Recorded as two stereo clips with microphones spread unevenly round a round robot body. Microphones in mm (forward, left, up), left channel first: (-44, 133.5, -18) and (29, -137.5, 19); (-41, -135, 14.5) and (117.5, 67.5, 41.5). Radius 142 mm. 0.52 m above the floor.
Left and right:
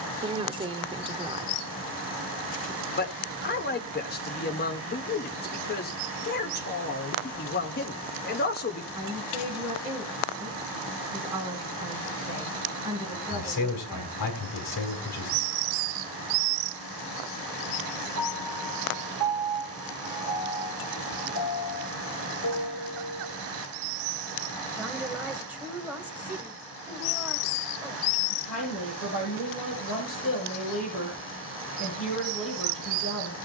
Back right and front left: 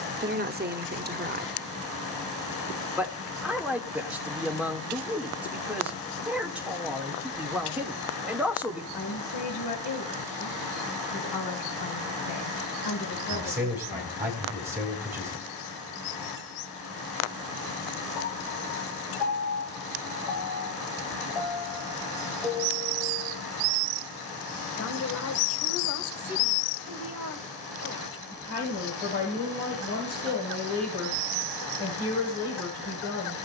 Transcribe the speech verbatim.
He's not saying anything to her. But I like best to be among the Indians because they're tall and keep me well hidden. And also because... Are you afraid you are ill? His eyes turned to bed. Under the cover. Sailor's fine. I can do sailor pictures. Yonder lies two lost feet. Here we are. Finally, for by moonlight one still may labor, and here is labor to be done.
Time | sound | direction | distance
0.2 | a woman speaking | straight ahead | 1.2 m
3.0 | a man speaking | 140° left | 1.8 m
8.9 | a woman speaking | 155° right | 5.5 m
13.3 | a man speaking | 135° left | 5 m
18.1 | a piano | 150° left | 9 m
24.8 | a woman speaking | 165° right | 3 m
28.3 | a woman speaking | 170° left | 9.5 m